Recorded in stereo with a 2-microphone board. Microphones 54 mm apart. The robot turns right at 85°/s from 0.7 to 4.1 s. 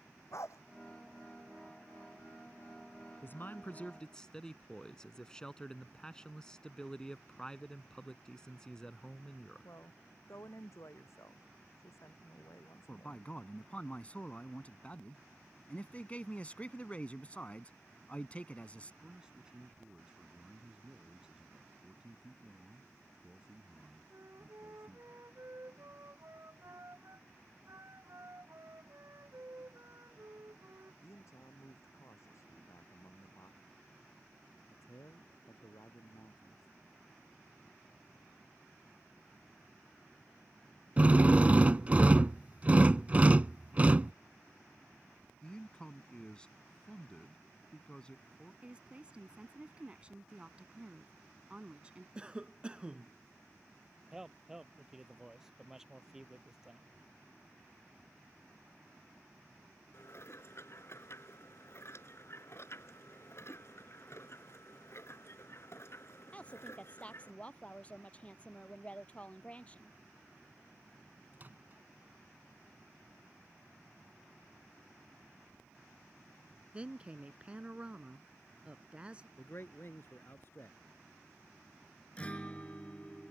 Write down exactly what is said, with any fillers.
His mind preserved its steady poise, as if sheltered in the passionless stability of private and public decencies at home in Europe. Well, go and enjoy yourself. She sent him away once more. Well, by God, and upon my soul, I want it badly. And if they gave me a scrape of the razor besides, I'd take it as a... Furnace which used boards for drying his loads is about fourteen feet long, twelve feet high, and twelve feet high. He and Tom moved cautiously back among the bodies. A tale of the Ragged Mountains. The income is funded because it is placed in sensitive connection with the optic nerve, on which... In help, help, repeated the voice, but much more feebly this time. I also think that stocks and wallflowers are much handsomer when rather tall and branching. Then came a panorama of dazzling. The great wings were outstretched.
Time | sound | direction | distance
0.3 | a dog barking | 60° left (ahead or behind) | ?
3.2 | a man speaking | 85° left | ?
9.6 | a woman speaking | 60° left (ahead or behind) | ?
12.9 | a man speaking | 25° left (ahead or behind) | ?
19.0 | a man speaking | 15° right (ahead or behind) | ?
24.1 | a flute | 60° right (ahead or behind) | ?
31.0 | a man speaking | 60° left (ahead or behind) | ?
34.7 | a man speaking | 80° left | ?
41.0 | a drill | 25° right (ahead or behind) | ?
45.4 | a man speaking | 15° left (ahead or behind) | ?
48.6 | a woman speaking | 20° right (ahead or behind) | ?
52.1 | a cough | 20° right (ahead or behind) | ?
54.1 | a man speaking | 10° right (ahead or behind) | ?
59.9 | dishes clattering | 55° left (ahead or behind) | ?
66.3 | a woman speaking | 25° left (ahead or behind) | ?
71.3 | a microwave | 35° right (ahead or behind) | ?
76.7 | a woman speaking | 20° right (ahead or behind) | ?
79.4 | a man speaking | 45° left (ahead or behind) | ?
82.2 | a guitar | 25° left (ahead or behind) | ?